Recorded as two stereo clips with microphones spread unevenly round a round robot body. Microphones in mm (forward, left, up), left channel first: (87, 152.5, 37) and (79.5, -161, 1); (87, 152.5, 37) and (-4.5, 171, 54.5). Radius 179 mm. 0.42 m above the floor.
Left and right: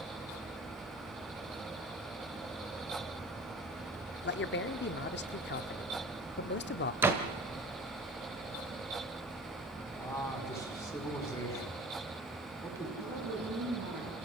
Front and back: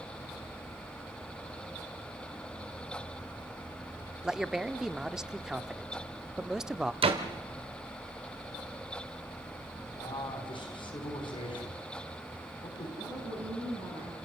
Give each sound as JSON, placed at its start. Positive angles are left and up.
{"t": 4.2, "sound": "a man speaking", "azimuth_deg": 70, "distance_m": 0.8}
{"t": 7.0, "sound": "a door slam", "azimuth_deg": -170, "distance_m": 1.2}
{"t": 9.9, "sound": "a man speaking", "azimuth_deg": 5, "distance_m": 5.0}
{"t": 13.0, "sound": "a woman speaking", "azimuth_deg": -155, "distance_m": 5.5}